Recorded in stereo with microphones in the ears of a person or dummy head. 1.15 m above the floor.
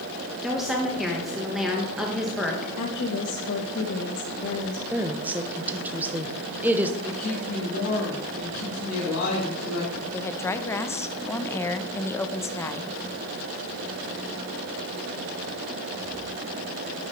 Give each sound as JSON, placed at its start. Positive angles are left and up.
{"t": 0.4, "sound": "a woman speaking", "side_deg": -5, "distance_m": 1.3}
{"t": 2.8, "sound": "a woman speaking", "side_deg": 60, "distance_m": 1.1}
{"t": 4.9, "sound": "a woman speaking", "side_deg": -10, "distance_m": 0.8}
{"t": 7.0, "sound": "a woman speaking", "side_deg": 65, "distance_m": 5.5}
{"t": 10.1, "sound": "a woman speaking", "side_deg": 10, "distance_m": 0.6}